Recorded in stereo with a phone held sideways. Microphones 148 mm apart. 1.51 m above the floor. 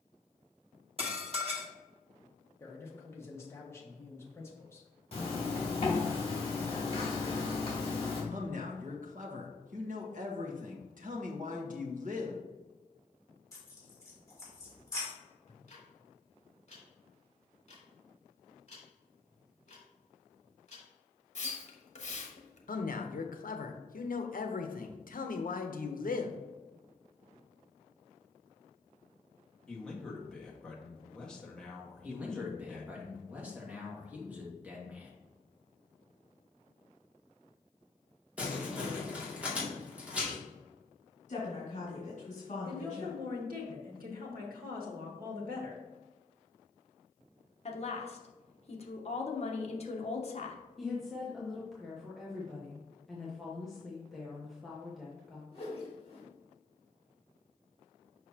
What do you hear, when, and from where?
1.0 s dishes clattering: 40° right (ahead or behind), 1.3 m
2.6 s a man speaking: 15° left (ahead or behind), 1.4 m
5.1 s a zipper: 40° left (ahead or behind), 2.5 m
8.3 s a man speaking: 60° right (ahead or behind), 1.2 m
13.5 s tearing paper: 20° left (ahead or behind), 2.5 m
15.5 s ticking: 50° left (ahead or behind), 3 m
21.4 s a splash: 50° left (ahead or behind), 1.1 m
22.7 s a man speaking: 65° left (ahead or behind), 0.9 m
29.7 s a man speaking: 5° left (ahead or behind), 1.6 m
32.0 s a man speaking: 10° right (ahead or behind), 1.7 m
38.4 s crumpling: 10° right (ahead or behind), 2.5 m
41.3 s a woman speaking: 55° left (ahead or behind), 2.5 m
42.6 s a woman speaking: 80° right, 1.7 m
47.6 s a woman speaking: 45° left (ahead or behind), 1.1 m
50.8 s a woman speaking: centre (ahead or behind), 1.1 m
55.5 s a whoosh: 40° left (ahead or behind), 2.5 m